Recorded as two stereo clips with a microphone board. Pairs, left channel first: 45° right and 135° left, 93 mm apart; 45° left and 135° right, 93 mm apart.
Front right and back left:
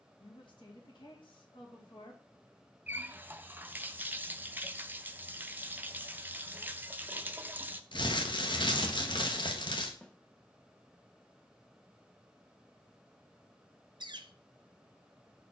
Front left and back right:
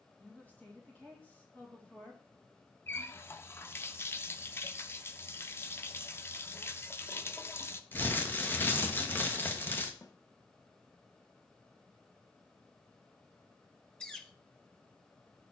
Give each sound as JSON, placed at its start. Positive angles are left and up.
{"t": 0.2, "sound": "a woman speaking", "azimuth_deg": -30, "distance_m": 3.0}
{"t": 2.9, "sound": "a running tap", "azimuth_deg": 85, "distance_m": 0.5}
{"t": 7.9, "sound": "crumpling", "azimuth_deg": -20, "distance_m": 0.9}
{"t": 10.0, "sound": "a snare drum", "azimuth_deg": 35, "distance_m": 0.8}
{"t": 14.0, "sound": "a bird", "azimuth_deg": 125, "distance_m": 0.6}